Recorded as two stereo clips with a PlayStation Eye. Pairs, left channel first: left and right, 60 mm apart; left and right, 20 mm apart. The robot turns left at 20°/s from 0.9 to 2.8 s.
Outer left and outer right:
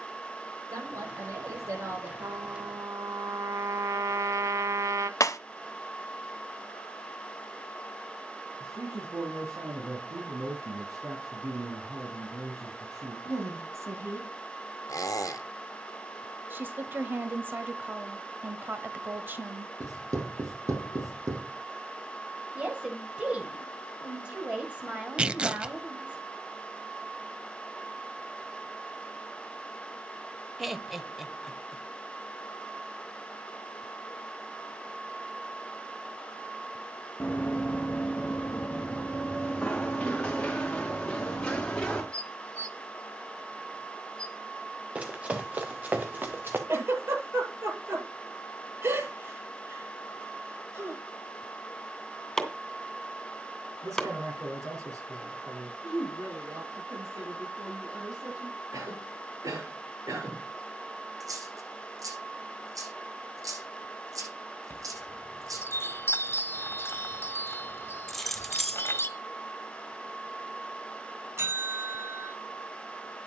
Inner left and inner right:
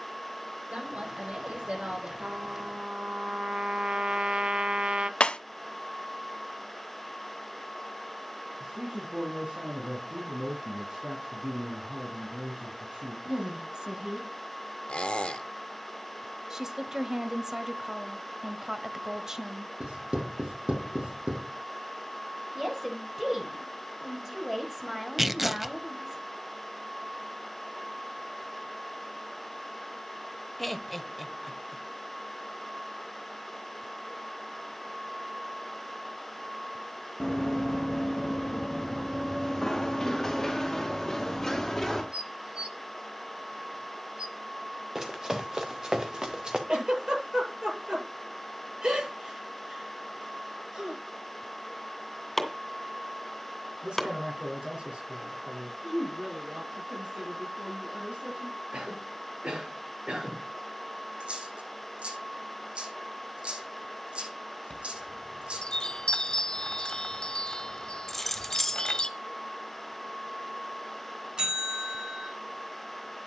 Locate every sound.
0.7 s a woman speaking: 80° right, 8.5 m; by 2.1 s 70° right (ahead or behind), 8.5 m
2.2 s a trumpet: 75° right (ahead or behind), 0.7 m; by 5.1 s 65° right (ahead or behind), 0.7 m
5.2 s breaking glass: 70° left (ahead or behind), 0.8 m
8.6 s a man speaking: 65° right (ahead or behind), 3 m
13.2 s a woman speaking: 55° right (ahead or behind), 2 m
14.9 s a squeak: 80° left, 1.2 m
16.5 s a woman speaking: 35° right (ahead or behind), 1.0 m
19.8 s writing: 70° right (ahead or behind), 5 m
22.6 s a woman speaking: 20° right (ahead or behind), 1.7 m
25.2 s tearing paper: 15° right (ahead or behind), 0.8 m
30.6 s laughter: centre (ahead or behind), 1.1 m
37.2 s running footsteps: 35° left (ahead or behind), 1.3 m; by 42.0 s 15° left (ahead or behind), 4 m
42.1 s dishes clattering: 60° right (ahead or behind), 1.4 m
45.0 s running footsteps: 25° right (ahead or behind), 2.5 m; by 46.6 s 40° right (ahead or behind), 2 m
46.7 s a giggle: 45° right (ahead or behind), 8.5 m
52.4 s chopping: 10° left (ahead or behind), 2.5 m
53.8 s a man speaking: 65° right (ahead or behind), 3 m
55.8 s a woman speaking: 75° right (ahead or behind), 5.5 m
58.7 s a cough: 75° right (ahead or behind), 6.5 m
61.2 s a dropped coin: 85° right, 7 m
64.7 s a chime: 45° left (ahead or behind), 1.8 m
68.1 s keys jangling: 5° left (ahead or behind), 0.7 m
71.4 s a bell: 50° right (ahead or behind), 5.5 m